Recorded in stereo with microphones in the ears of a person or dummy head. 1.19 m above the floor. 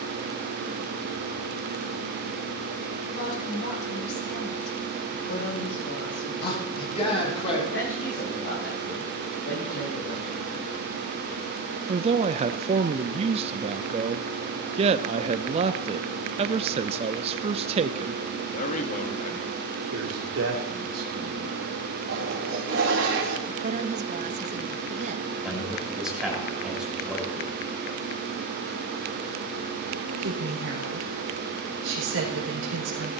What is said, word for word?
For though I had formerly used tobacco, yet I had left it ever since I was first taken. Very well, then. There's death in this kingdom. Put on his glasses and look again. And then lifted his cap and answered politely. Give me her. She said with intensely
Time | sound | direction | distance
3.1 | a woman speaking | 55° left (ahead or behind) | 8.5 m
5.1 | a woman speaking | 60° left (ahead or behind) | 3 m
6.4 | a man speaking | 30° left (ahead or behind) | 8 m
7.7 | a man speaking | 75° left (ahead or behind) | 9.5 m
11.9 | a man speaking | 35° right (ahead or behind) | 0.7 m
18.5 | a man speaking | 45° left (ahead or behind) | 1.6 m
19.9 | a man speaking | 85° right | 3 m
22.1 | a toilet flushing | 65° right (ahead or behind) | 2.5 m
23.5 | a woman speaking | 45° right (ahead or behind) | 1.7 m
25.4 | a man speaking | centre (ahead or behind) | 6.5 m
30.1 | a woman speaking | 70° right (ahead or behind) | 4.5 m